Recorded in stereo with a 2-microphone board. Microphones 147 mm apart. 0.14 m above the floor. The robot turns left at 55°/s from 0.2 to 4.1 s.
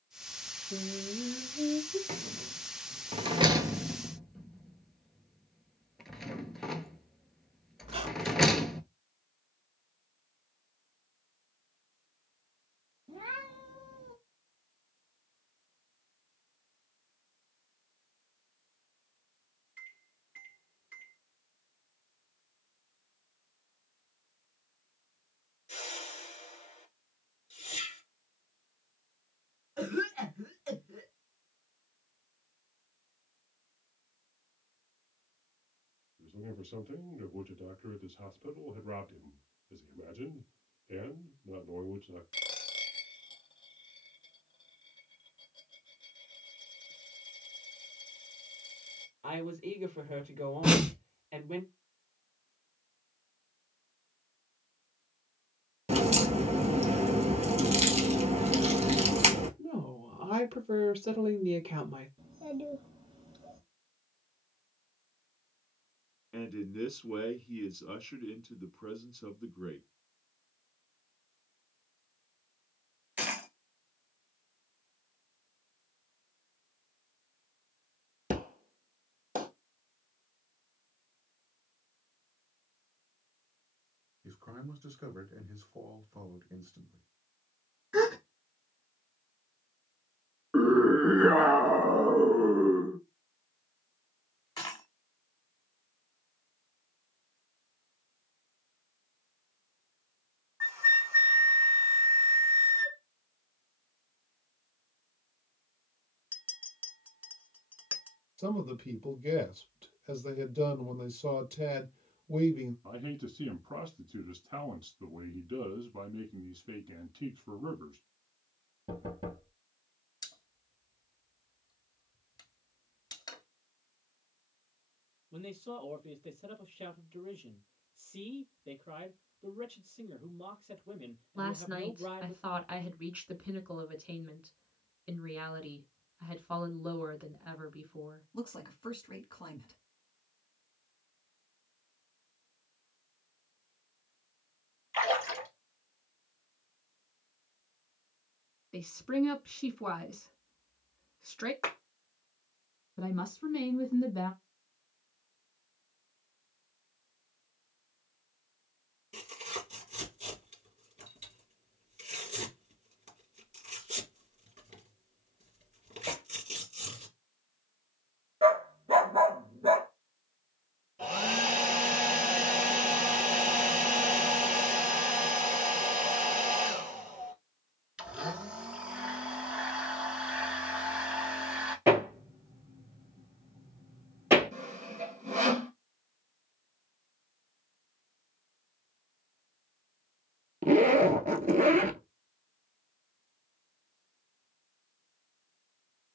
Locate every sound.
0.7 s singing: 45° left, 2.5 m; by 2.0 s 30° right, 2.5 m
2.1 s a rattle: 60° right (ahead or behind), 0.6 m; by 8.8 s centre (ahead or behind), 0.6 m
7.8 s a squeak: 45° right (ahead or behind), 0.5 m
13.1 s a cat meowing: 35° right (ahead or behind), 1.3 m
19.8 s a microwave: 10° right (ahead or behind), 1.5 m
25.7 s a whoosh: 50° left (ahead or behind), 1.0 m
29.8 s a cough: 5° right (ahead or behind), 1.7 m
36.2 s a man speaking: 40° right (ahead or behind), 2 m
42.3 s a dropped coin: 35° left (ahead or behind), 0.6 m
49.2 s a woman speaking: 50° right (ahead or behind), 2 m
50.6 s a whoosh: 5° right (ahead or behind), 0.9 m
55.9 s a crack: 45° right (ahead or behind), 0.9 m
59.6 s a woman speaking: 40° right (ahead or behind), 1.5 m
62.2 s a child speaking: 35° right (ahead or behind), 1.4 m
66.3 s a man speaking: centre (ahead or behind), 1.1 m
73.2 s a dropped coin: 10° right (ahead or behind), 1.3 m
78.3 s an explosion: 65° right (ahead or behind), 1.8 m
84.2 s a man speaking: 20° right (ahead or behind), 1.9 m
87.9 s a gasp: 10° right (ahead or behind), 1.9 m
90.5 s a scream: 10° right (ahead or behind), 1.2 m
94.6 s a dropped coin: 25° left (ahead or behind), 0.9 m
100.6 s a flute: 20° right (ahead or behind), 1.4 m
106.3 s a clink: 10° right (ahead or behind), 0.8 m
108.4 s a man speaking: 40° right (ahead or behind), 2.5 m
112.8 s a man speaking: 30° right (ahead or behind), 1.5 m
118.9 s knocking: 35° right (ahead or behind), 2.5 m
120.2 s a pop: 25° left (ahead or behind), 1.0 m
125.3 s a man speaking: 40° right (ahead or behind), 1.8 m
131.3 s a woman speaking: 10° right (ahead or behind), 1.4 m
138.3 s a woman speaking: 30° left (ahead or behind), 1.3 m
144.9 s a splash: 25° right (ahead or behind), 2.5 m
148.7 s a woman speaking: 5° left (ahead or behind), 1.0 m
151.6 s a clap: 20° left (ahead or behind), 1.4 m
153.0 s a woman speaking: 30° left (ahead or behind), 1.2 m
159.1 s tearing paper: 50° right (ahead or behind), 2.5 m
166.1 s dishes clattering: 35° right (ahead or behind), 2 m
168.4 s a dog barking: 40° right (ahead or behind), 0.7 m
171.0 s a hair dryer: 65° right (ahead or behind), 2.5 m
178.0 s a blender: 10° right (ahead or behind), 0.9 m
181.9 s hammering: 15° right (ahead or behind), 1.3 m
184.5 s sawing: 55° right (ahead or behind), 1.4 m
190.6 s a zipper: 65° right (ahead or behind), 0.6 m